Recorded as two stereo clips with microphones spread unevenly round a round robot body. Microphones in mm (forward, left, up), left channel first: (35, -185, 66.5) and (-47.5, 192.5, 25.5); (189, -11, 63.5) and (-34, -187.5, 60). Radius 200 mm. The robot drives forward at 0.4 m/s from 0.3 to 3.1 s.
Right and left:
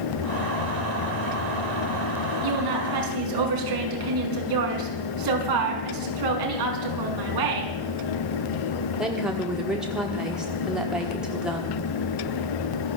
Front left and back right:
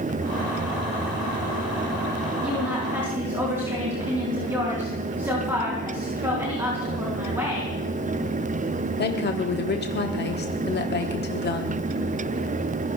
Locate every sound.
2.4 s a woman speaking: 135° left, 4.5 m
9.0 s a woman speaking: 25° left, 1.4 m